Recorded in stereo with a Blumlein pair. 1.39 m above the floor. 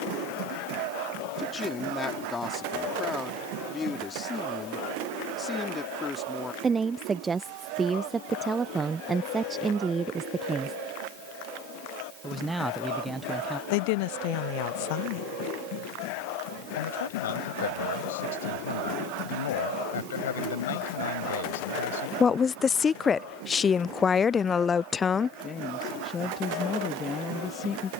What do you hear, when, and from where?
1.4 s a man speaking: 15° left
6.6 s a woman speaking: 15° right
12.2 s a man speaking: 10° right
13.7 s a woman speaking: 45° left
16.8 s a man speaking: 60° left
22.2 s a woman speaking: 20° left
25.4 s a woman speaking: 20° left